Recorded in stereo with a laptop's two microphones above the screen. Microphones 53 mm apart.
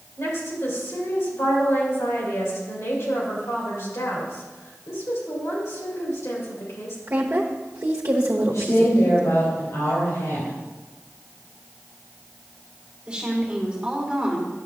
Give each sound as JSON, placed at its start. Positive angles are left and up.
{"t": 0.2, "sound": "a woman speaking", "side_deg": 60, "distance_m": 3.0}
{"t": 7.1, "sound": "a woman speaking", "side_deg": -55, "distance_m": 1.2}
{"t": 8.5, "sound": "a woman speaking", "side_deg": 80, "distance_m": 4.5}
{"t": 13.1, "sound": "a woman speaking", "side_deg": -15, "distance_m": 2.5}